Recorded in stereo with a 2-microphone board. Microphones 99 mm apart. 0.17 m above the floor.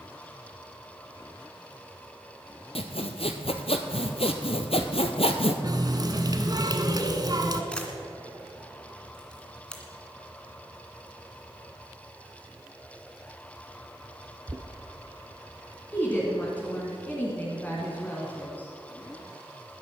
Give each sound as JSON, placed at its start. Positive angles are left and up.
{"t": 2.8, "sound": "sawing", "side_deg": 75, "distance_m": 1.1}
{"t": 5.6, "sound": "a running tap", "side_deg": -40, "distance_m": 1.2}
{"t": 7.7, "sound": "a camera shutter", "side_deg": 10, "distance_m": 2.0}
{"t": 14.5, "sound": "knocking", "side_deg": -45, "distance_m": 1.0}
{"t": 15.9, "sound": "a woman speaking", "side_deg": 15, "distance_m": 2.0}